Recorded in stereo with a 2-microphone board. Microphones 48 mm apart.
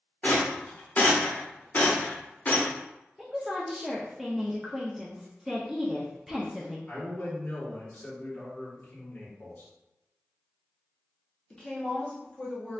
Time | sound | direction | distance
0.2 | a rattle | 40° left (ahead or behind) | 0.8 m
3.2 | a woman speaking | 5° right (ahead or behind) | 0.6 m
6.9 | a man speaking | 40° left (ahead or behind) | 1.8 m
11.5 | a woman speaking | 25° left (ahead or behind) | 0.7 m